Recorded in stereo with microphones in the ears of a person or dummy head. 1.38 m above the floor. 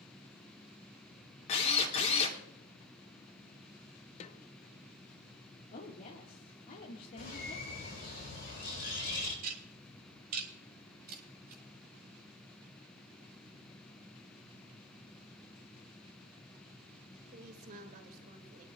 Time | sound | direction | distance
1.5 | a drill | 40° left (ahead or behind) | 2.5 m
4.2 | a snare drum | 40° left (ahead or behind) | 0.7 m
5.7 | a woman speaking | 45° left (ahead or behind) | 1.6 m
7.2 | a bird | 50° left (ahead or behind) | 4 m
9.4 | ticking | 50° right (ahead or behind) | 2.5 m
11.1 | a camera shutter | 50° right (ahead or behind) | 3 m
17.3 | a woman speaking | 55° right (ahead or behind) | 2.0 m